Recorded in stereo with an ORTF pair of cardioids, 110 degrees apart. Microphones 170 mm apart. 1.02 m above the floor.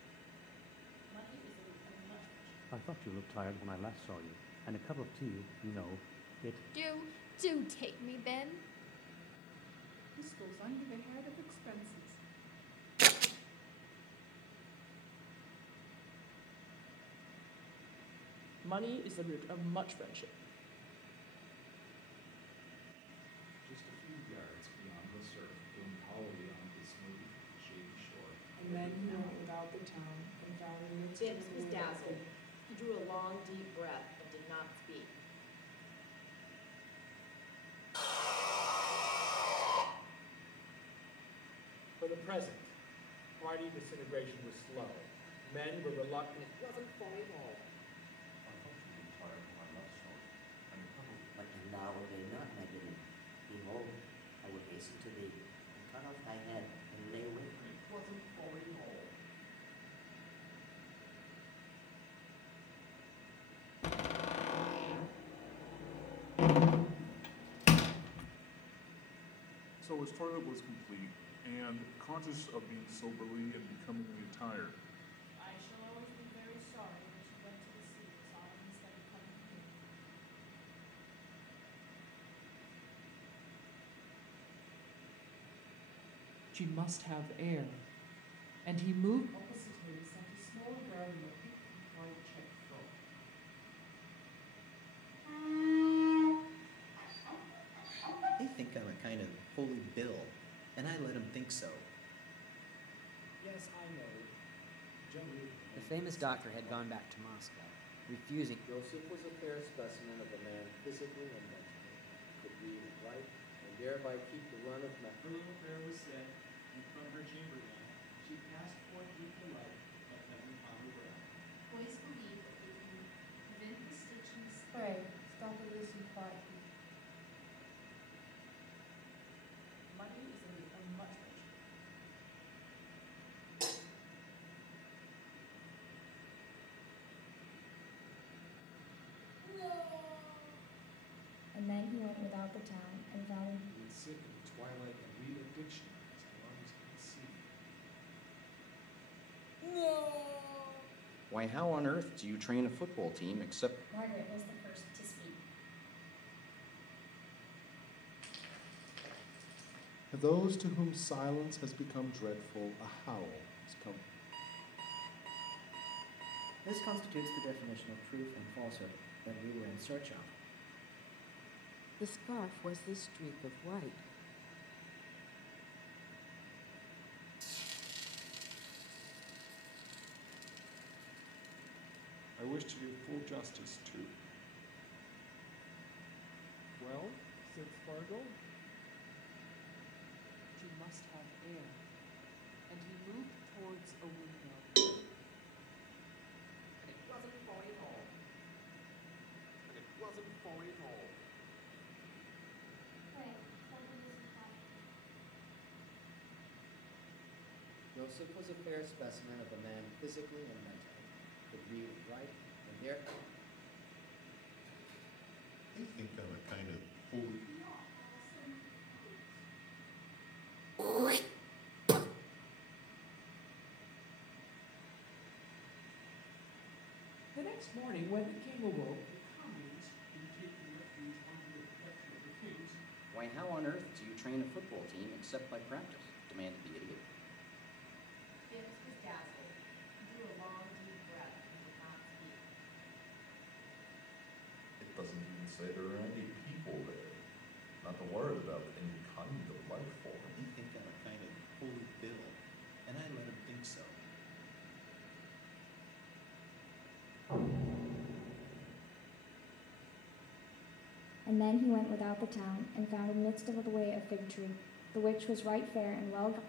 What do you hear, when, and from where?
1.1 s a woman speaking: 40° right, 6 m
2.7 s a man speaking: 5° left, 0.5 m
6.7 s a woman speaking: 50° left, 0.6 m
10.2 s a woman speaking: 60° right, 1.7 m
13.0 s scissors: 65° right, 0.6 m
18.6 s a woman speaking: 30° right, 1.1 m
23.6 s a man speaking: 50° right, 4 m
28.6 s a woman speaking: 60° right, 2.5 m
31.2 s a woman speaking: 40° left, 2 m
37.9 s sawing: 25° left, 3.5 m
42.0 s a man speaking: 10° left, 2.5 m
46.3 s a man speaking: 40° left, 3.5 m
48.5 s a man speaking: 40° right, 5 m
51.4 s a man speaking: 30° right, 3 m
57.6 s a man speaking: 45° right, 7 m
63.8 s a door slam: 45° left, 0.9 m
69.8 s a man speaking: 20° left, 1.5 m
75.4 s a woman speaking: 45° right, 5 m
86.5 s a woman speaking: 45° right, 0.9 m
89.3 s a woman speaking: 60° right, 5 m
95.2 s a shout: 50° right, 5.5 m
98.4 s a man speaking: 55° right, 1.2 m
103.4 s a man speaking: 50° left, 1.6 m
105.8 s a man speaking: 20° right, 0.7 m
108.7 s a man speaking: 15° left, 3 m
115.2 s a man speaking: 45° right, 7 m
121.7 s a woman speaking: 55° right, 7 m
124.7 s a woman speaking: 15° right, 4.5 m
129.9 s a woman speaking: 20° right, 5 m
133.6 s breaking glass: 55° right, 6 m
139.4 s a man speaking: 60° right, 6 m
141.5 s a woman speaking: 60° left, 1.5 m
143.7 s a man speaking: 40° right, 3 m
149.6 s a man speaking: 60° left, 1.1 m
151.3 s a man speaking: 5° right, 1.2 m
153.9 s a woman speaking: 35° right, 6.5 m
158.2 s frying: 60° right, 3.5 m
160.1 s a man speaking: 25° left, 1.2 m
164.3 s an alarm clock: 70° right, 1.6 m
166.7 s a man speaking: 65° right, 1.5 m
172.0 s a woman speaking: 30° left, 0.7 m
177.4 s frying: 30° right, 2.0 m
182.4 s a man speaking: 35° right, 1.2 m
186.8 s a man speaking: 25° left, 0.8 m
190.6 s a woman speaking: 20° right, 1.6 m
194.8 s a cowbell: 55° right, 0.7 m
196.8 s a man speaking: 70° right, 4 m
199.7 s a man speaking: straight ahead, 1.9 m
203.1 s a woman speaking: 35° right, 6 m
207.9 s a man speaking: 55° right, 1.7 m
213.1 s a microwave: 65° right, 4.5 m
215.8 s a man speaking: 50° left, 2 m
217.5 s a woman speaking: 45° right, 7.5 m
220.8 s throat clearing: 25° right, 0.8 m
227.3 s a woman speaking: 45° left, 1.7 m
229.1 s a man speaking: 65° right, 6.5 m
233.1 s a man speaking: 5° right, 2 m
238.5 s a woman speaking: 50° right, 7 m
244.8 s a man speaking: 15° right, 4.5 m
250.4 s a man speaking: 40° right, 2 m
257.3 s an explosion: 35° right, 5 m
261.3 s a woman speaking: 25° left, 1.1 m